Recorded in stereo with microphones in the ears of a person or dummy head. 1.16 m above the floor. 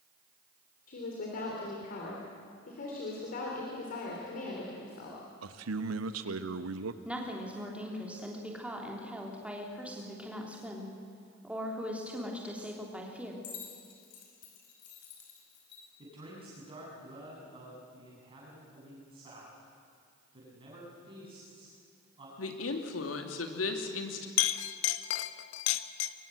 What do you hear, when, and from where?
0.9 s a woman speaking: 50° left (ahead or behind), 3.5 m
5.4 s a man speaking: 75° right (ahead or behind), 1.3 m
7.0 s a woman speaking: 5° right (ahead or behind), 3.5 m
13.4 s keys jangling: 75° left (ahead or behind), 5.5 m
16.0 s a man speaking: 25° right (ahead or behind), 8.5 m
22.4 s a woman speaking: 75° left (ahead or behind), 3 m
24.4 s a clink: 80° left, 0.9 m